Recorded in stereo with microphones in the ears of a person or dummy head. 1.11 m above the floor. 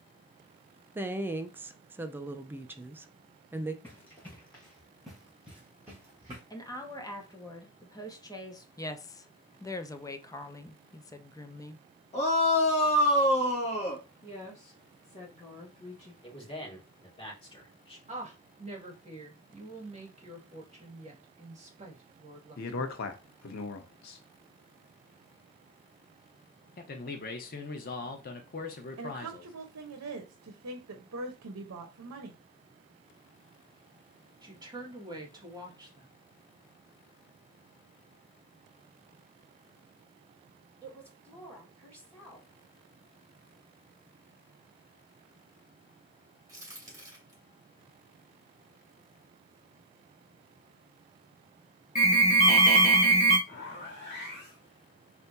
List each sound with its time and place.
0.9 s a woman speaking: 10° right (ahead or behind), 0.5 m
3.8 s running footsteps: 10° left (ahead or behind), 3 m; by 6.4 s 20° right (ahead or behind), 2.5 m
6.5 s a woman speaking: 15° left (ahead or behind), 1.6 m
8.8 s a woman speaking: 15° left (ahead or behind), 0.6 m
12.1 s a shout: 25° left (ahead or behind), 2 m
14.2 s a woman speaking: 30° left (ahead or behind), 2.0 m
16.2 s a man speaking: 20° left (ahead or behind), 2.5 m
18.1 s a woman speaking: 30° right (ahead or behind), 2 m
22.6 s a man speaking: 55° left (ahead or behind), 0.8 m
26.8 s a man speaking: 45° left (ahead or behind), 0.9 m
29.0 s a woman speaking: 80° right, 1.0 m
34.4 s a woman speaking: 20° right (ahead or behind), 1.9 m
40.8 s a woman speaking: 5° left (ahead or behind), 3.5 m
46.5 s a crack: 15° right (ahead or behind), 2.5 m
52.0 s an alarm: 30° left (ahead or behind), 1.8 m
53.5 s a zipper: 55° left (ahead or behind), 2.0 m